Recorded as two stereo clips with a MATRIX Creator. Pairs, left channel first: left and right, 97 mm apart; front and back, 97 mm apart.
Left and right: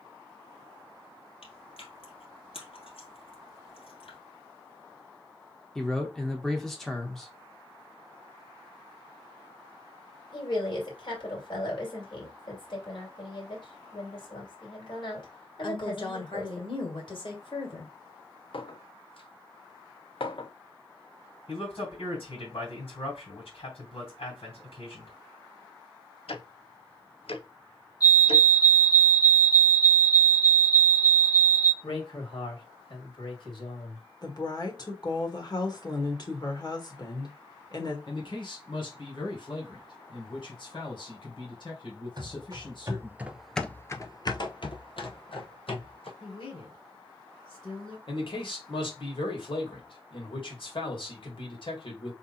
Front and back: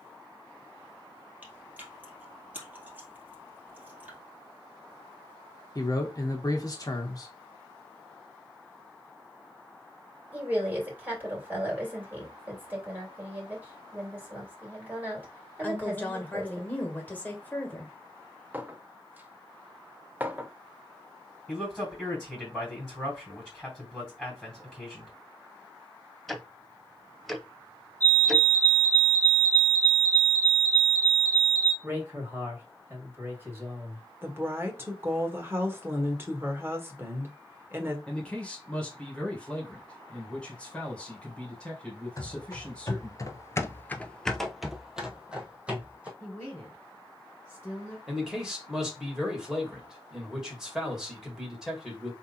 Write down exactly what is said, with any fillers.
He wrote in the briefest terms. He really is a capital fellow, isn't he? said Stepan Arkadyevitch when Veslovsky had gone out. Uncle John hardly knew what to say further. He looked up irritated by the interruption which Captain Blood's advent occasioned. Break her heart and break his own. The bride took all the house linen to her husband, and, a and the case must be very flagrant, in which its fallacy could be detected with sufficient certainty. He waited. Still no... And the case must be very flagrant, in which its fallacy could be detected with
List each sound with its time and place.
1.4 s chewing: 105° left, 2 m
5.8 s a man speaking: 5° left, 1.0 m
10.3 s a woman speaking: 110° left, 2.5 m
15.6 s a woman speaking: 70° left, 1.6 m
18.5 s a clink: 110° left, 0.6 m
21.5 s a man speaking: 90° left, 2.5 m
26.3 s ticking: 90° left, 0.6 m
28.0 s a fire alarm: 125° left, 3 m
31.8 s a man speaking: 115° left, 2 m
34.2 s a woman speaking: 120° left, 1.4 m
38.1 s a man speaking: 75° left, 2 m
42.2 s running footsteps: 50° right, 1.0 m; by 46.1 s 105° left, 1.6 m
46.2 s a woman speaking: 70° left, 2 m
48.1 s a man speaking: 95° left, 2 m